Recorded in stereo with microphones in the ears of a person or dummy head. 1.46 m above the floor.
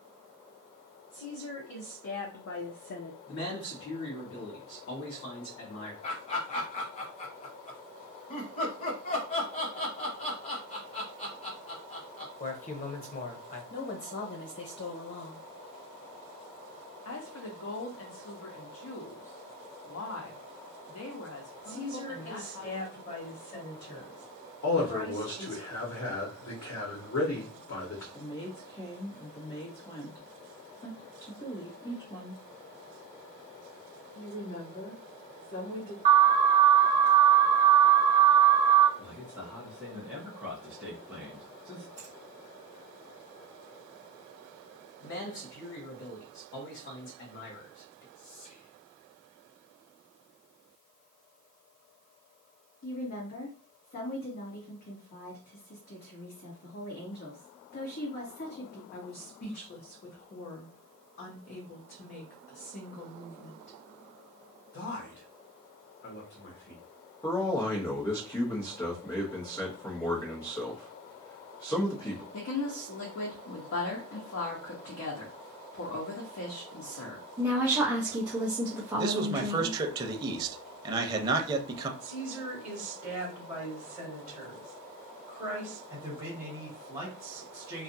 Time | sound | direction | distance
1.1 | a woman speaking | 60° left (ahead or behind) | 1.1 m
3.3 | a man speaking | 60° left (ahead or behind) | 1.3 m
6.0 | laughter | 35° left (ahead or behind) | 1.0 m
12.4 | a man speaking | 45° left (ahead or behind) | 0.7 m
13.7 | a woman speaking | 65° left (ahead or behind) | 1.0 m
17.1 | a woman speaking | 70° left (ahead or behind) | 0.8 m
21.6 | a woman speaking | 35° left (ahead or behind) | 1.7 m
24.6 | a man speaking | 75° left (ahead or behind) | 0.9 m
28.1 | a woman speaking | 20° left (ahead or behind) | 1.0 m
34.1 | a woman speaking | 45° left (ahead or behind) | 1.4 m
36.0 | an alarm | 40° right (ahead or behind) | 0.6 m
39.0 | a man speaking | 10° right (ahead or behind) | 0.8 m
42.0 | a finger snap | 15° left (ahead or behind) | 1.2 m
45.0 | a man speaking | 60° left (ahead or behind) | 1.2 m
48.1 | whispering | 40° left (ahead or behind) | 0.5 m
52.8 | a woman speaking | 50° left (ahead or behind) | 1.5 m
58.9 | a woman speaking | 50° left (ahead or behind) | 1.1 m
64.7 | a man speaking | 55° left (ahead or behind) | 1.1 m
67.2 | a man speaking | 15° left (ahead or behind) | 1.0 m
72.3 | a woman speaking | 65° left (ahead or behind) | 0.8 m
77.4 | a woman speaking | 15° right (ahead or behind) | 0.5 m
79.0 | a man speaking | 20° right (ahead or behind) | 0.6 m
82.0 | a woman speaking | 15° right (ahead or behind) | 1.5 m
85.9 | a man speaking | 20° right (ahead or behind) | 1.6 m